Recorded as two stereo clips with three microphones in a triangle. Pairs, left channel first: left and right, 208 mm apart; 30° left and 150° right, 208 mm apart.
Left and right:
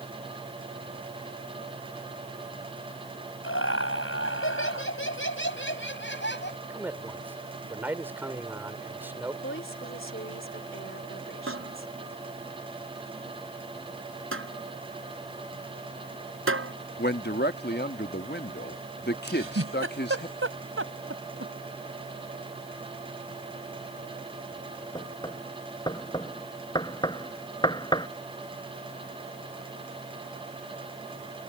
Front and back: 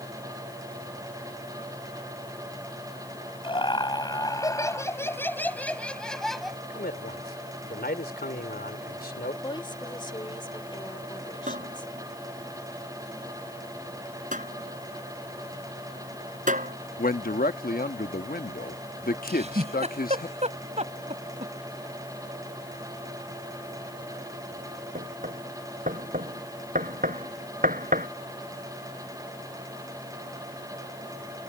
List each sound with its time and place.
3.4 s laughter: 95° left; by 6.6 s 120° left
6.7 s a man speaking: 10° right
9.4 s a woman speaking: 95° left
11.5 s a cupboard door: 100° right
17.0 s a man speaking: 65° left
19.3 s a giggle: 90° right
24.9 s knocking: 160° left